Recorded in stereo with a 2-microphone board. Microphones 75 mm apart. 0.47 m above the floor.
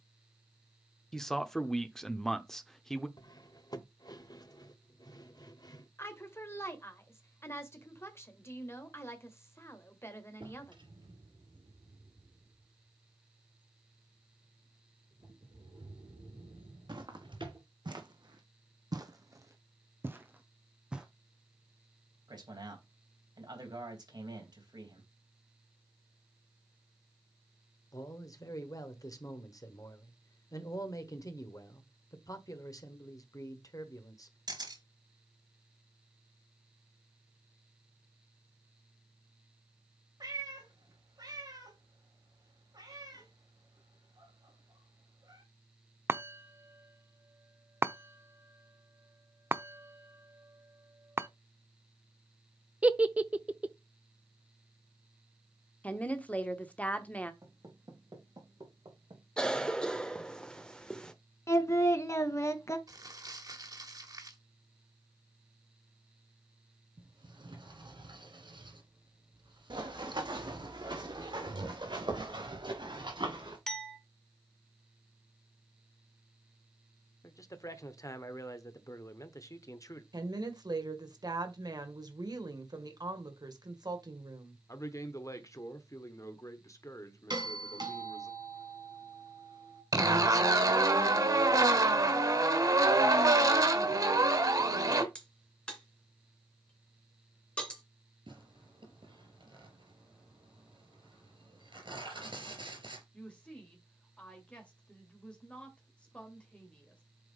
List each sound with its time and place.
1.1 s a man speaking: 5° left (ahead or behind), 0.8 m
3.2 s cutlery clinking: 55° left (ahead or behind), 0.8 m
6.0 s a woman speaking: 30° left (ahead or behind), 1.4 m
10.4 s a drawer: 80° right, 4.5 m
16.9 s footsteps: 75° right (ahead or behind), 1.9 m; by 21.1 s 10° right (ahead or behind), 1.6 m
22.3 s a man speaking: 60° right (ahead or behind), 3.5 m
27.9 s a man speaking: 45° left (ahead or behind), 1.3 m
34.5 s a camera shutter: 65° right (ahead or behind), 5 m
40.2 s a cat meowing: 55° right (ahead or behind), 4 m
46.1 s a chime: 30° right (ahead or behind), 0.6 m
52.8 s a giggle: 20° right (ahead or behind), 0.6 m
55.8 s a woman speaking: 20° left (ahead or behind), 1.0 m
57.4 s footsteps: 50° right (ahead or behind), 3.5 m; by 59.2 s 70° right (ahead or behind), 3.5 m
59.4 s a cough: 10° left (ahead or behind), 1.0 m
61.5 s singing: 40° left (ahead or behind), 0.8 m
62.9 s crumpling: 55° right (ahead or behind), 1.7 m
67.0 s a sliding door: 80° right, 3.5 m
69.7 s running footsteps: 80° right, 1.8 m
73.7 s a clink: 5° left (ahead or behind), 1.2 m
77.2 s a man speaking: 45° left (ahead or behind), 1.0 m
80.1 s a woman speaking: 60° right (ahead or behind), 1.6 m
84.7 s a man speaking: 40° left (ahead or behind), 1.0 m
87.3 s a doorbell: 60° right (ahead or behind), 4 m
89.9 s a zipper: 50° right (ahead or behind), 1.5 m
95.2 s a crack: 15° left (ahead or behind), 2.5 m
98.3 s tearing paper: 80° right, 4.5 m
103.1 s a woman speaking: 15° left (ahead or behind), 2.5 m